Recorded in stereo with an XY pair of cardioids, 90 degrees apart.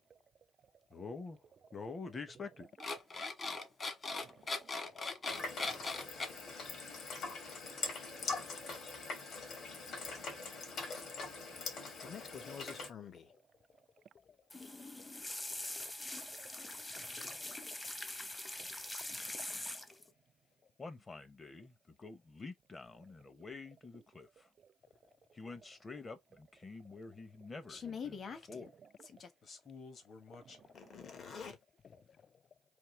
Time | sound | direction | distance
0.9 | a man speaking | 40° left | 0.9 m
2.8 | an alarm clock | 40° left | 1.1 m
5.3 | a running tap | 70° left | 1.8 m
12.0 | a man speaking | 55° left | 0.8 m
14.5 | a running tap | 20° left | 0.7 m
20.8 | a man speaking | 35° left | 0.7 m
27.7 | a woman speaking | 50° left | 1.1 m
29.4 | a man speaking | 65° left | 1.5 m
30.7 | a zipper | 65° left | 1.1 m